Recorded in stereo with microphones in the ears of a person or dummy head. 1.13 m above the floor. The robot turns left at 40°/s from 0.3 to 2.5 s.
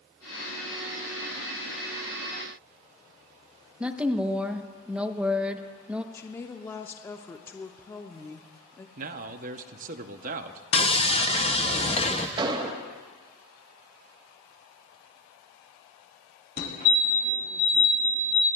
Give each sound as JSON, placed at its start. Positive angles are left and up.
{"t": 3.8, "sound": "a woman speaking", "side_deg": -5, "distance_m": 0.8}
{"t": 6.1, "sound": "a woman speaking", "side_deg": 15, "distance_m": 0.6}
{"t": 9.0, "sound": "a man speaking", "side_deg": -45, "distance_m": 0.7}
{"t": 10.7, "sound": "sawing", "side_deg": 30, "distance_m": 0.6}
{"t": 12.4, "sound": "an explosion", "side_deg": -30, "distance_m": 1.1}
{"t": 16.6, "sound": "a fire alarm", "side_deg": 55, "distance_m": 4.0}